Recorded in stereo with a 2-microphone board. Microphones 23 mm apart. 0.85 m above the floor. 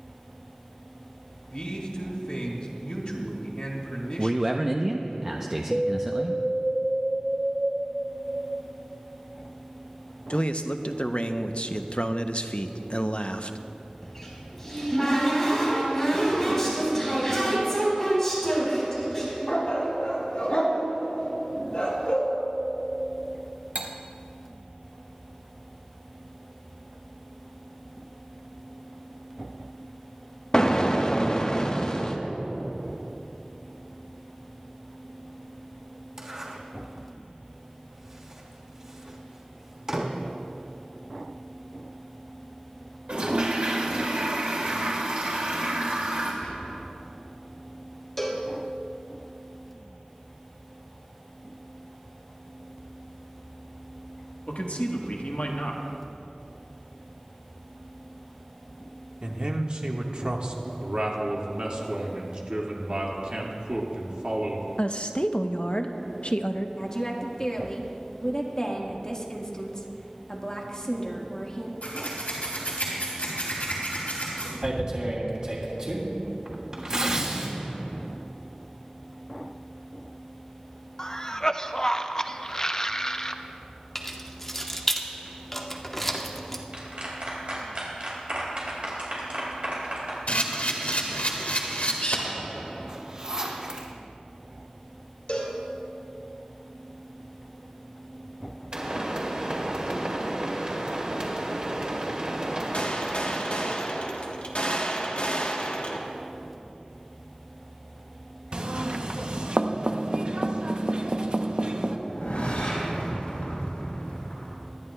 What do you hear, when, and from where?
1.5 s a man speaking: 40° left (ahead or behind), 2 m
4.2 s a man speaking: 20° right (ahead or behind), 0.5 m
5.7 s an alarm: 5° right (ahead or behind), 1.0 m
10.3 s a man speaking: 50° left (ahead or behind), 0.5 m
14.0 s a cupboard door: 15° left (ahead or behind), 4 m
19.5 s a dog barking: 45° left (ahead or behind), 3 m
23.8 s cutlery clinking: 75° right (ahead or behind), 1.2 m
30.5 s an explosion: 35° left (ahead or behind), 0.9 m
36.2 s a zipper: 25° right (ahead or behind), 2.5 m
43.1 s a toilet flushing: 70° right (ahead or behind), 3 m
46.4 s whispering: 60° left (ahead or behind), 1.8 m
48.2 s a cowbell: 10° left (ahead or behind), 1.5 m
54.5 s a man speaking: 65° left (ahead or behind), 1.1 m
59.2 s a man speaking: 40° right (ahead or behind), 1.1 m
60.8 s a man speaking: 40° right (ahead or behind), 1.9 m
64.8 s a woman speaking: 50° left (ahead or behind), 0.7 m
66.8 s a woman speaking: 30° left (ahead or behind), 1.3 m
71.8 s scissors: 70° left (ahead or behind), 4.5 m
74.6 s tearing paper: 35° right (ahead or behind), 2.5 m
81.0 s a cough: 25° left (ahead or behind), 0.6 m
84.0 s keys jangling: 15° left (ahead or behind), 0.9 m
86.7 s a clap: 55° right (ahead or behind), 4 m
90.3 s a camera shutter: 70° left (ahead or behind), 1.6 m
92.9 s a zipper: 40° right (ahead or behind), 2.5 m
95.3 s a cowbell: 55° left (ahead or behind), 3 m
98.7 s a pop: 45° right (ahead or behind), 2.5 m
102.7 s a gunshot: 55° left (ahead or behind), 1.1 m
108.5 s knocking: 45° right (ahead or behind), 0.7 m
112.1 s a whoosh: 65° left (ahead or behind), 4 m